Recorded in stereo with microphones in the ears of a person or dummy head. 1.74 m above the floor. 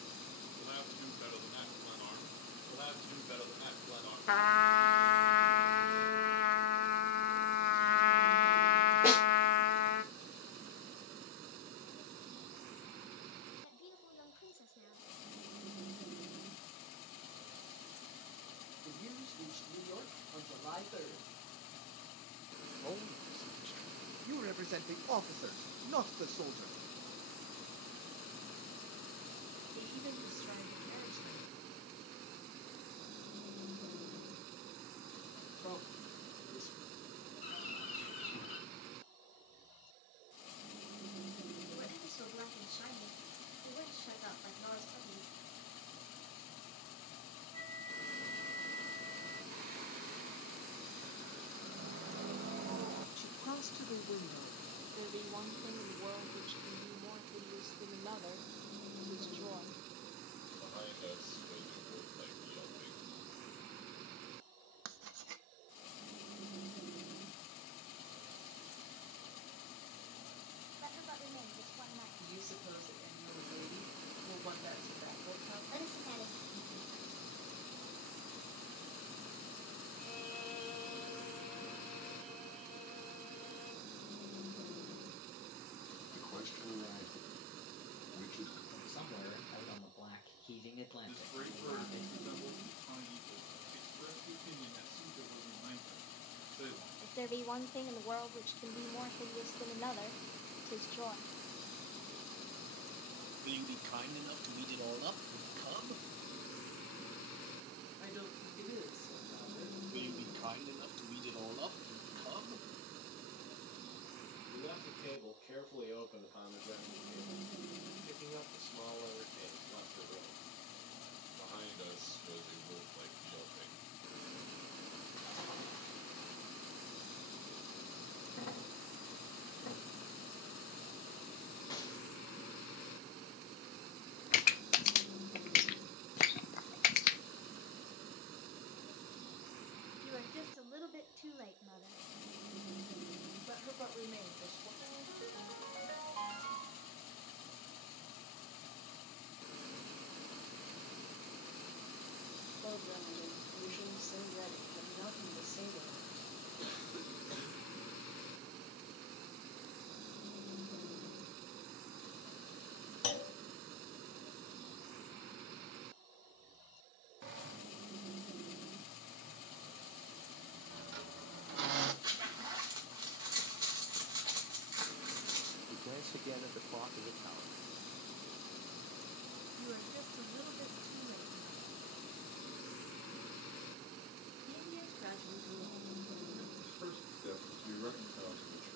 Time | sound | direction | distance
0.6 | a man speaking | 80° left | 1.7 m
2.7 | a man speaking | 5° left (ahead or behind) | 5.5 m
4.3 | a trumpet | 50° left (ahead or behind) | 0.5 m
9.0 | a snare drum | 15° right (ahead or behind) | 6 m
13.6 | a woman speaking | 80° left | 1.0 m
18.8 | a man speaking | 5° right (ahead or behind) | 4.5 m
22.8 | a man speaking | centre (ahead or behind) | 0.8 m
24.2 | a man speaking | 60° right (ahead or behind) | 0.6 m
29.8 | a woman speaking | 70° right (ahead or behind) | 1.2 m
35.6 | a man speaking | 5° left (ahead or behind) | 2.5 m
37.4 | a bird | 35° left (ahead or behind) | 3.5 m
41.7 | a woman speaking | 50° left (ahead or behind) | 3 m
47.5 | a flute | 30° right (ahead or behind) | 2.5 m
49.5 | singing | 55° right (ahead or behind) | 1.0 m
53.2 | a woman speaking | 70° left (ahead or behind) | 0.8 m
54.8 | a woman speaking | 20° right (ahead or behind) | 0.8 m
60.6 | a man speaking | 5° right (ahead or behind) | 6 m
64.8 | writing | 75° right (ahead or behind) | 0.6 m
70.8 | a woman speaking | 25° right (ahead or behind) | 1.7 m
72.2 | a woman speaking | 35° right (ahead or behind) | 1.8 m
75.7 | a woman speaking | 20° right (ahead or behind) | 5 m
80.0 | a violin | centre (ahead or behind) | 5.5 m
86.1 | a man speaking | 10° left (ahead or behind) | 3 m
88.7 | a man speaking | 20° left (ahead or behind) | 1.5 m
91.0 | a man speaking | centre (ahead or behind) | 3 m
97.0 | a woman speaking | 20° left (ahead or behind) | 0.9 m
103.4 | a man speaking | 50° right (ahead or behind) | 0.9 m
108.0 | a woman speaking | 15° right (ahead or behind) | 2 m
109.9 | a man speaking | 25° right (ahead or behind) | 1.3 m
114.5 | a man speaking | centre (ahead or behind) | 4 m
121.4 | a man speaking | centre (ahead or behind) | 5 m
125.2 | a splash | 10° left (ahead or behind) | 5.5 m
128.3 | a crack | 60° left (ahead or behind) | 2.5 m
131.7 | a gunshot | 15° left (ahead or behind) | 0.9 m
134.3 | a pop | 50° left (ahead or behind) | 0.5 m
140.0 | a woman speaking | 20° right (ahead or behind) | 1.2 m
143.5 | a woman speaking | 15° right (ahead or behind) | 2.5 m
144.8 | a ringtone | 45° right (ahead or behind) | 2 m
152.6 | a woman speaking | centre (ahead or behind) | 6 m
156.6 | a cough | 35° right (ahead or behind) | 3.5 m
163.0 | a clunk | 80° left | 1.7 m
167.2 | a sliding door | 65° right (ahead or behind) | 0.9 m
172.0 | a zipper | 25° right (ahead or behind) | 1.5 m
175.7 | a man speaking | 30° right (ahead or behind) | 0.7 m
179.6 | a woman speaking | 75° right (ahead or behind) | 0.7 m
184.5 | a woman speaking | 60° right (ahead or behind) | 1.6 m
186.6 | a man speaking | 5° right (ahead or behind) | 5.5 m